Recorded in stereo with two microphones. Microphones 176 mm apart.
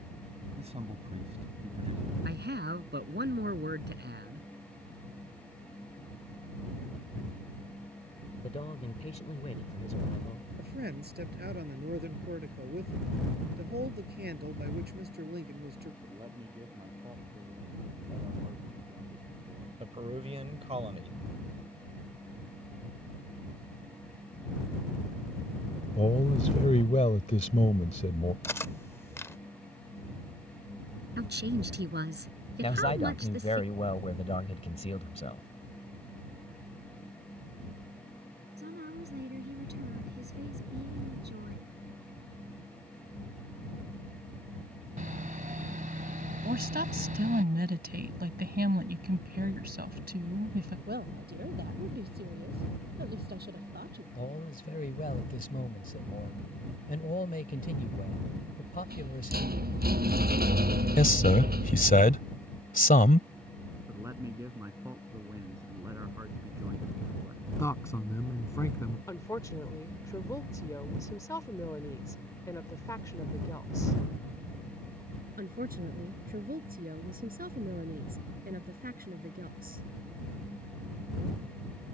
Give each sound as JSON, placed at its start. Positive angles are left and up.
{"t": 0.6, "sound": "a man speaking", "side_deg": -35}
{"t": 2.2, "sound": "a man speaking", "side_deg": -75}
{"t": 8.4, "sound": "a man speaking", "side_deg": 35}
{"t": 10.6, "sound": "a man speaking", "side_deg": -70}
{"t": 16.0, "sound": "a man speaking", "side_deg": -25}
{"t": 19.8, "sound": "a man speaking", "side_deg": -35}
{"t": 26.0, "sound": "a man speaking", "side_deg": 45}
{"t": 28.4, "sound": "cutlery clinking", "side_deg": 15}
{"t": 31.2, "sound": "a woman speaking", "side_deg": -75}
{"t": 32.6, "sound": "a man speaking", "side_deg": 40}
{"t": 38.6, "sound": "a woman speaking", "side_deg": -70}
{"t": 45.0, "sound": "sawing", "side_deg": -50}
{"t": 46.4, "sound": "a woman speaking", "side_deg": -65}
{"t": 50.9, "sound": "a woman speaking", "side_deg": -65}
{"t": 54.1, "sound": "a man speaking", "side_deg": 50}
{"t": 58.6, "sound": "a rattle", "side_deg": -60}
{"t": 61.0, "sound": "a man speaking", "side_deg": 50}
{"t": 63.9, "sound": "a man speaking", "side_deg": -15}
{"t": 67.6, "sound": "a man speaking", "side_deg": 15}
{"t": 69.1, "sound": "a woman speaking", "side_deg": 20}
{"t": 75.4, "sound": "a woman speaking", "side_deg": -55}